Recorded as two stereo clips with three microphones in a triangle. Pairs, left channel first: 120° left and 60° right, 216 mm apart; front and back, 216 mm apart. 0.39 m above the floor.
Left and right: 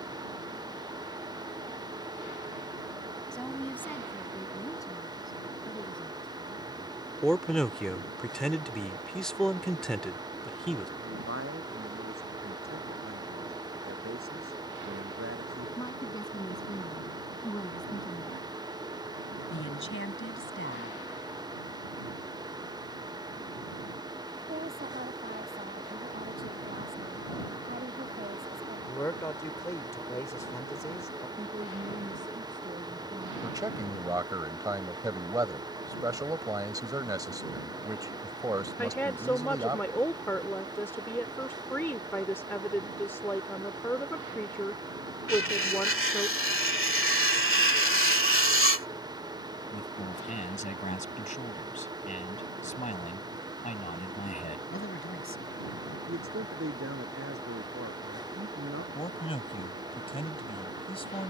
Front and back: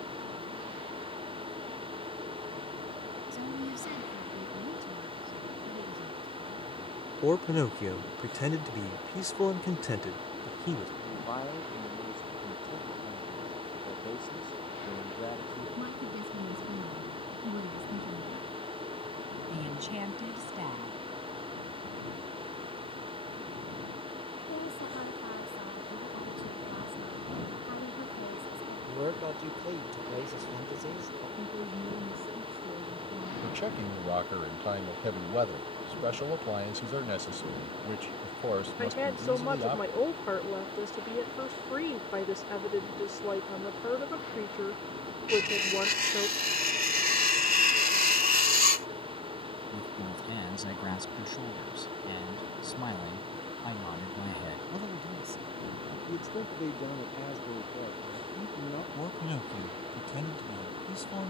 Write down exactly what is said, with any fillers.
So you said for a big meeting, but it isn't. Poor Pinocchio pretended to be peaceful and contented, but he was wild and amazed content behind their faces were ingratitude. What could this mean his feeling? What he was thinking about? The enchanted stag. Mary sat by the fireside and looked over to the last night, hiding her face as well. Where got you played to raise his fantasies? For checking the rocker in time of heavy weather, special appliances are necessary, which, of course, must I had be so much of my old heart left as to be at first grieved by this evident dislike on the part of a creature which had once choked. With both hands, I grasped her shoulders, and, smiling, I nodded my head. Mother rejoiced. We had still played down at Asbury Park, and I think not. Poor Pinocchio pretended to be peaceful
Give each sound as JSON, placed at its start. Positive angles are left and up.
{"t": 3.3, "sound": "a woman speaking", "azimuth_deg": -155}
{"t": 7.2, "sound": "a man speaking", "azimuth_deg": 40}
{"t": 11.0, "sound": "a man speaking", "azimuth_deg": -70}
{"t": 15.8, "sound": "a woman speaking", "azimuth_deg": -170}
{"t": 19.5, "sound": "a woman speaking", "azimuth_deg": 125}
{"t": 24.5, "sound": "a woman speaking", "azimuth_deg": -10}
{"t": 28.9, "sound": "a man speaking", "azimuth_deg": 180}
{"t": 31.4, "sound": "a woman speaking", "azimuth_deg": -115}
{"t": 33.4, "sound": "a man speaking", "azimuth_deg": -130}
{"t": 38.8, "sound": "a woman speaking", "azimuth_deg": 55}
{"t": 45.3, "sound": "cutlery clinking", "azimuth_deg": 135}
{"t": 49.7, "sound": "a man speaking", "azimuth_deg": 70}
{"t": 54.7, "sound": "a man speaking", "azimuth_deg": 120}
{"t": 56.1, "sound": "a man speaking", "azimuth_deg": -60}
{"t": 59.0, "sound": "a man speaking", "azimuth_deg": 60}